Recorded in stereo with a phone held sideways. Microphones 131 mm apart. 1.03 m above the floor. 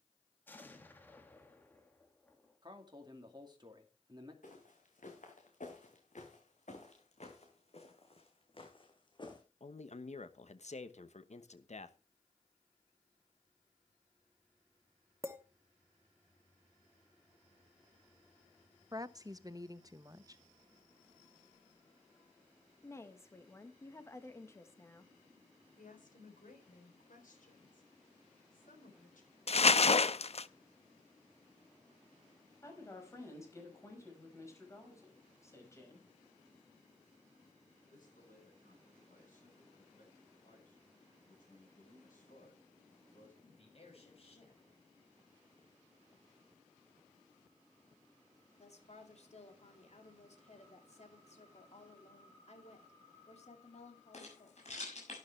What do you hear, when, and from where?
0.5 s an explosion: 15° left (ahead or behind), 2 m
2.6 s a man speaking: 35° right (ahead or behind), 2 m
4.4 s footsteps: 75° left (ahead or behind), 4 m; by 9.4 s 35° left (ahead or behind), 3 m
9.6 s a man speaking: 60° left (ahead or behind), 1.1 m
15.2 s a clink: 20° right (ahead or behind), 1.3 m
18.9 s a woman speaking: 25° right (ahead or behind), 0.8 m
22.8 s a woman speaking: 20° left (ahead or behind), 1.4 m
25.8 s a woman speaking: 85° left, 3.5 m
29.5 s crumpling: 50° left (ahead or behind), 0.5 m
32.6 s a woman speaking: 20° left (ahead or behind), 5.5 m
37.9 s a man speaking: 70° left (ahead or behind), 9.5 m
43.4 s a man speaking: 50° left (ahead or behind), 7 m
48.6 s a woman speaking: 55° left (ahead or behind), 3 m
54.1 s a rattle: 60° left (ahead or behind), 7 m